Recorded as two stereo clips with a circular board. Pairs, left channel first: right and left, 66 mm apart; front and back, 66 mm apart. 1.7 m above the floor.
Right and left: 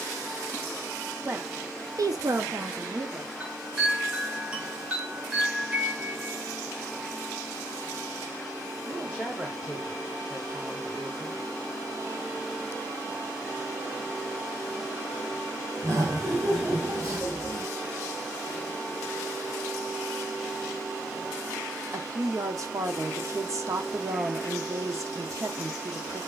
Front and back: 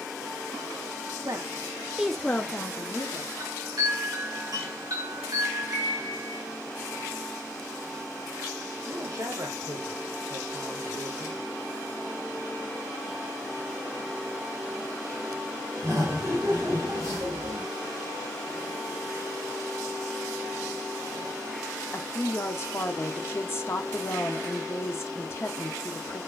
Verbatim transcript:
Well, he's twelve thousand meters. A few yards farther, the kids stopped the roan and gazed intently through the prickly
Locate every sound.
1.2 s a woman speaking: 150° left, 1.0 m; by 3.3 s 25° left, 1.2 m
3.4 s a chime: 155° left, 3.5 m
8.9 s a man speaking: 160° left, 1.0 m
15.8 s laughter: 135° left, 4.5 m
21.9 s a woman speaking: 50° left, 0.9 m